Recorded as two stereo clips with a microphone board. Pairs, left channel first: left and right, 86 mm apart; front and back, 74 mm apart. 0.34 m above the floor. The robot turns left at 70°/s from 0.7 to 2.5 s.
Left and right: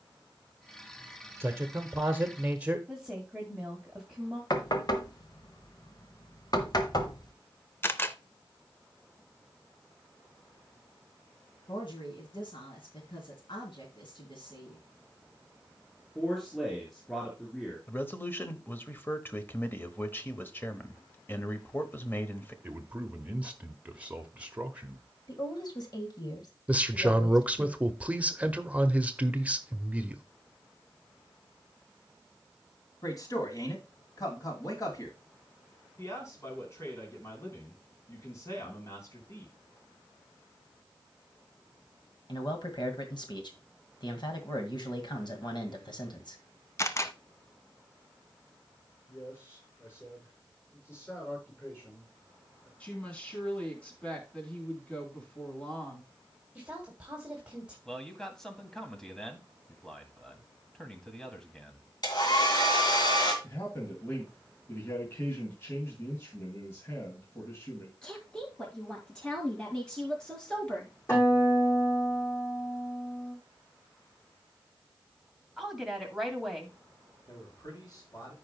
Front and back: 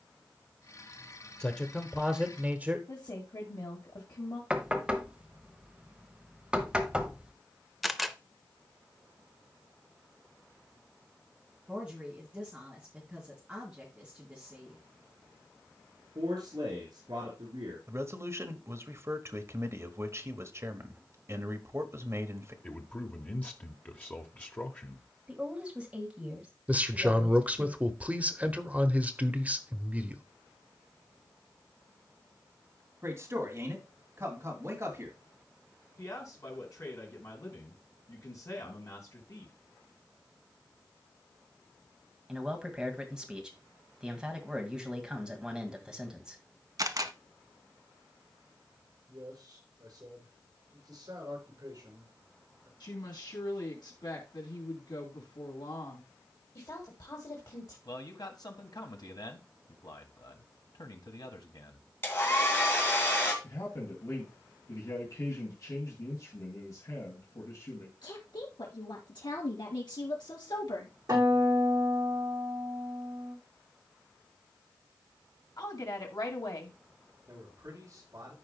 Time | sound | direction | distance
1.4 | a man speaking | 60° right | 1.0 m
2.9 | a woman speaking | 5° right | 2 m
4.5 | knocking | 105° left | 1.1 m
7.8 | a camera shutter | 85° left | 0.6 m
11.7 | a woman speaking | 105° left | 3.5 m
16.1 | a man speaking | 170° left | 4 m
17.9 | a man speaking | 145° left | 1.1 m
22.6 | a man speaking | 35° right | 1.0 m
25.3 | a woman speaking | 105° left | 2.5 m
26.7 | a man speaking | 140° right | 0.9 m
33.0 | a man speaking | 130° left | 2.5 m
36.0 | a man speaking | 40° left | 3.5 m
42.3 | a man speaking | 100° left | 2 m
46.8 | a camera shutter | 145° left | 0.7 m
49.1 | a man speaking | 150° left | 5 m
52.8 | a woman speaking | 15° left | 3.5 m
56.5 | a woman speaking | 20° right | 2 m
57.9 | a man speaking | 5° left | 1.7 m
62.0 | a hair dryer | 55° left | 2.5 m
63.4 | a man speaking | 30° left | 2.5 m
68.0 | a woman speaking | 10° left | 4.5 m
71.1 | a guitar | 140° left | 8 m
75.6 | a woman speaking | 5° right | 2 m
77.3 | a man speaking | 130° left | 5 m